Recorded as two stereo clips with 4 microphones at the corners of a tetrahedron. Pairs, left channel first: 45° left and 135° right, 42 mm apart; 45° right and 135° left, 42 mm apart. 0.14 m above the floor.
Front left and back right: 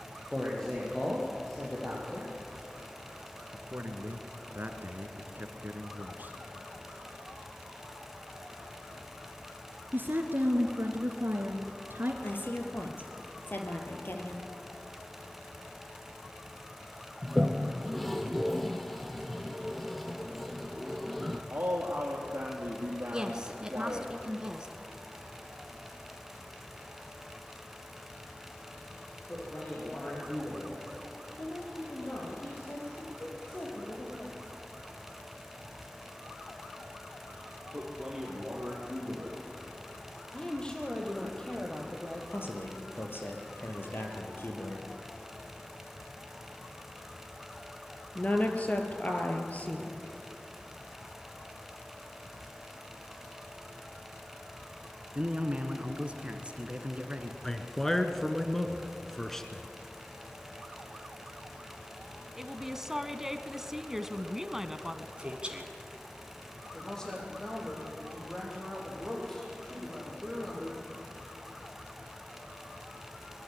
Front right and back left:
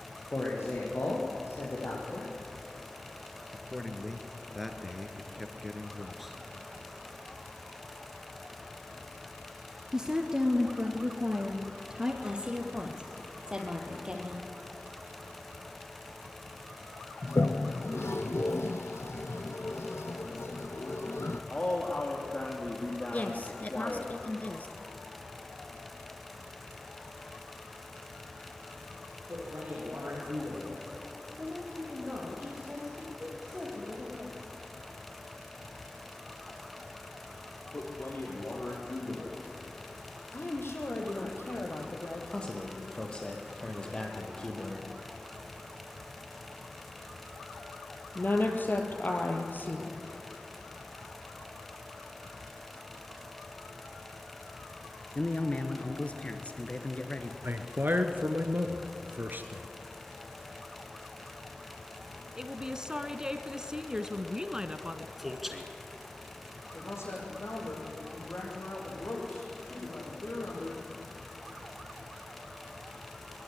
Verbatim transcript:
For example, said the doctor. Accordingly, that day it kept getting worse. He sat down in front of the fire. Tight. I see your point, said Margaret, getting up. All our family renowned. Yes, it must be confessed. Put plenty of water into it. I am sure I do not care about the blood. Possibly, Coke said, turning his back to the keyboard. None except I see. Then the young man went home to his parents and bade them get ready. I inquired for my mother first thing. It will be a sorry day for the seniors when we line up on the forty. They must have found her and dragged her out of the ropes.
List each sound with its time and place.
0.3 s a man speaking: 30° right, 4.5 m
3.5 s a man speaking: 135° right, 2.5 m
9.9 s a woman speaking: 150° right, 2.5 m
12.2 s a woman speaking: 70° left, 3.5 m
17.2 s a toilet flushing: 45° right, 1.5 m
21.5 s a man speaking: 100° right, 4.5 m
23.1 s a woman speaking: 70° right, 2 m
29.3 s a man speaking: 95° left, 7 m
31.4 s a woman speaking: 60° left, 5.5 m
37.7 s a man speaking: 65° right, 4.5 m
40.3 s a woman speaking: 25° right, 4.5 m
42.3 s a man speaking: 25° left, 4.5 m
48.1 s a woman speaking: 5° right, 3 m
55.1 s a man speaking: 85° right, 1.9 m
57.4 s a man speaking: 125° left, 1.5 m
62.4 s a woman speaking: 165° left, 1.1 m
65.2 s a man speaking: 140° right, 1.5 m
66.7 s a woman speaking: 30° right, 8 m